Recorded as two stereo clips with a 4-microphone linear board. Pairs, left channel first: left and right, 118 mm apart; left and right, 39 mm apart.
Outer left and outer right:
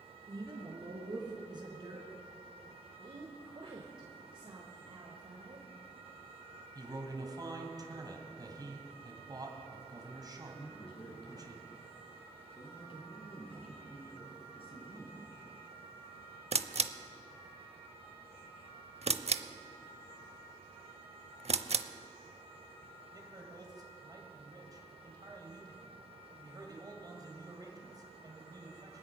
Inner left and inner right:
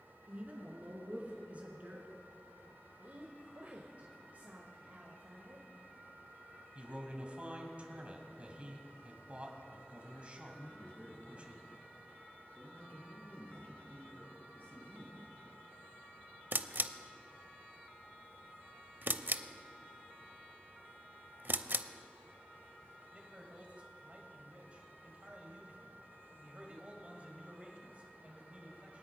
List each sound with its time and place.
0.3 s a woman speaking: 40° right (ahead or behind), 4 m
3.0 s a woman speaking: 50° right (ahead or behind), 1.8 m
6.8 s a man speaking: 35° right (ahead or behind), 3 m
10.6 s a man speaking: 50° left (ahead or behind), 4.5 m
16.5 s a camera shutter: 60° right (ahead or behind), 0.6 m
23.1 s a man speaking: 35° right (ahead or behind), 2.5 m